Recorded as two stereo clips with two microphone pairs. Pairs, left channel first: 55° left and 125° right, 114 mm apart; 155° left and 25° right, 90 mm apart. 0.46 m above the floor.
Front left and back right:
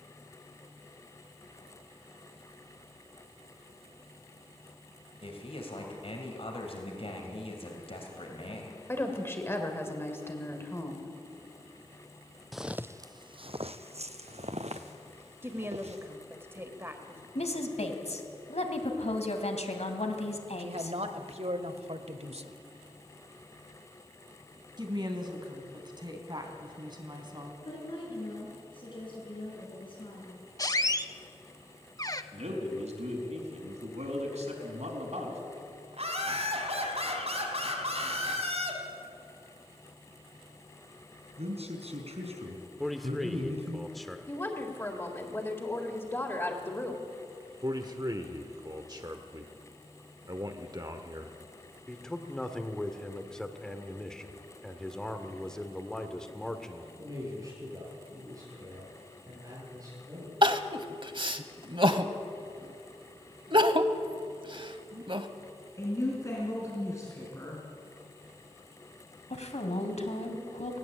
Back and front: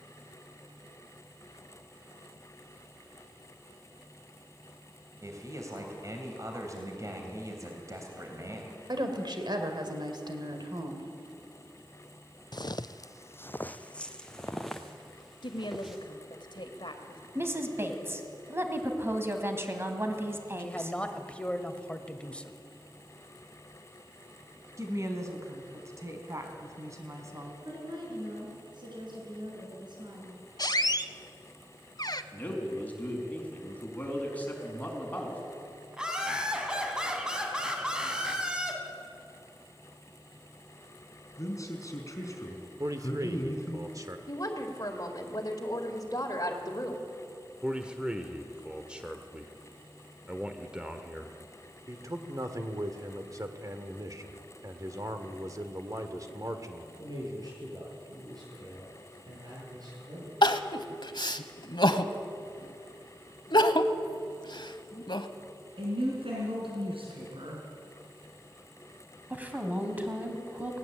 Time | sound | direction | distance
5.2 | a man speaking | 30° left | 3 m
8.9 | a woman speaking | 10° right | 2 m
12.5 | footsteps | 145° left | 0.6 m
15.4 | a woman speaking | 170° left | 1.7 m
17.4 | a woman speaking | 40° left | 2.5 m
20.6 | a man speaking | 125° right | 1.6 m
24.8 | a woman speaking | 75° right | 3 m
27.6 | a woman speaking | 10° left | 7 m
30.6 | a squeak | 115° left | 0.8 m
32.3 | a man speaking | 130° right | 4.5 m
35.9 | laughter | 105° right | 4 m
41.4 | a man speaking | 150° right | 4.5 m
42.8 | a man speaking | 35° right | 1.0 m
44.3 | a woman speaking | 120° left | 2.0 m
47.6 | a man speaking | 95° right | 1.2 m
51.9 | a man speaking | 30° right | 1.6 m
57.0 | a man speaking | 70° right | 8 m
60.4 | crying | 170° right | 1.0 m
65.8 | a woman speaking | 10° right | 4 m
69.3 | a woman speaking | 50° left | 3 m